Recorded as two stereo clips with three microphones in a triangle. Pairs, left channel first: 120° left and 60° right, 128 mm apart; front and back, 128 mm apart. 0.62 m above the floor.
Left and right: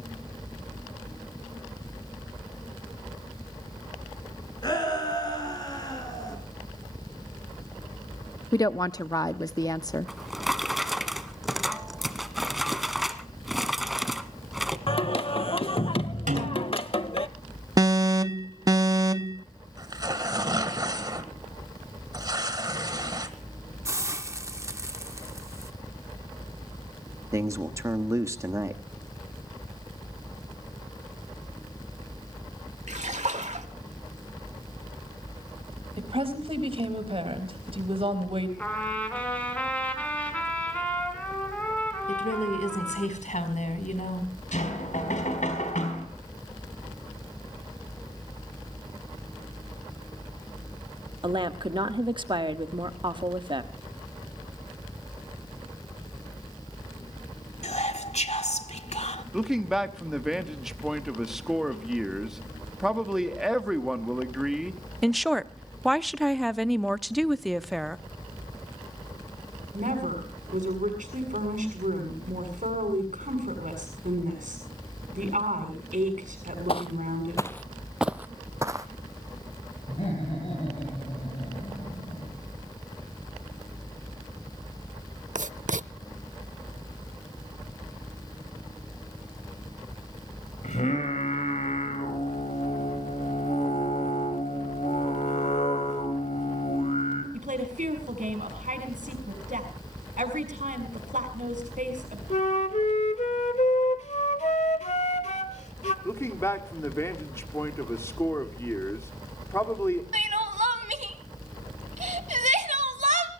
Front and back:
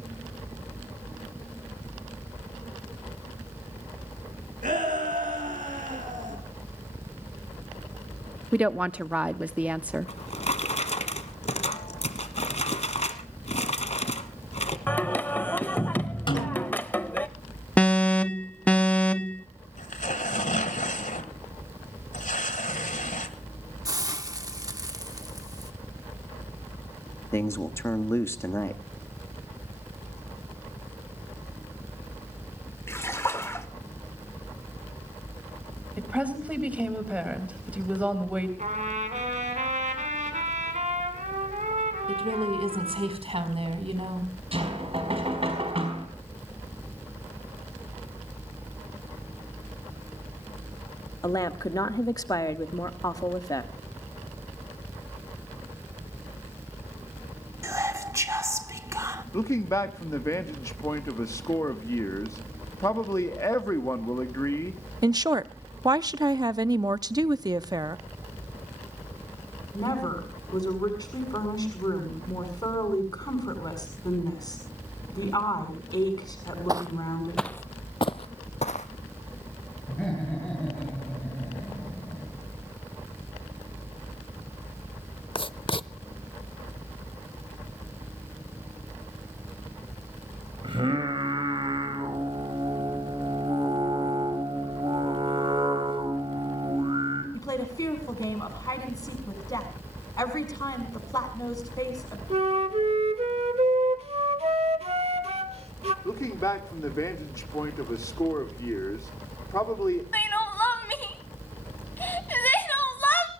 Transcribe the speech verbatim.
We don't want to ride, was the answer. Things will turn loose tonight. It presently became apparent that he was on the way. It really isn't safe down there, you know. A lamp could not have expired with more awful effect. You have just begun. Looking back from the vantage point of a score of years, probably everyone will agree. In short, why should I have any more to do with the affair? Never was a richly furnished room more thoroughly comfortless than this. The eye ached at looking round it. Game of hide and seek with death. Every time the flat-nosed face of... Looking back from the vantage point of a score of years, probably... They don't love me! They don't love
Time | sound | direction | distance
4.6 | a shout | 175° left | 9 m
8.5 | a woman speaking | 110° left | 0.6 m
10.1 | a drawer | 30° left | 1.4 m
14.9 | singing | 75° left | 0.8 m
16.3 | a snare drum | 50° right | 8 m
17.8 | an alarm | 70° right | 0.6 m
19.8 | tearing paper | straight ahead | 1.7 m
23.9 | a hiss | 120° right | 1.1 m
27.3 | a man speaking | 35° right | 1.2 m
32.9 | a splash | 70° right | 1.7 m
36.0 | a woman speaking | 100° right | 4 m
38.6 | a trumpet | 160° right | 5 m
42.1 | a woman speaking | 140° left | 4.5 m
44.5 | knocking | 140° left | 4.5 m
51.2 | a woman speaking | 45° right | 1.3 m
57.6 | whispering | 115° left | 1.7 m
59.3 | a man speaking | 25° left | 1.1 m
65.0 | a woman speaking | 150° right | 0.6 m
69.7 | a woman speaking | 60° right | 7 m
76.7 | footsteps | 130° left | 0.9 m
79.9 | laughter | 80° left | 8 m
85.3 | writing | 50° right | 0.6 m
90.6 | singing | 135° left | 4 m
97.3 | a woman speaking | 60° right | 5.5 m
102.3 | a flute | 145° left | 1.4 m
106.0 | a man speaking | 55° left | 1.8 m
110.1 | crying | 75° right | 1.2 m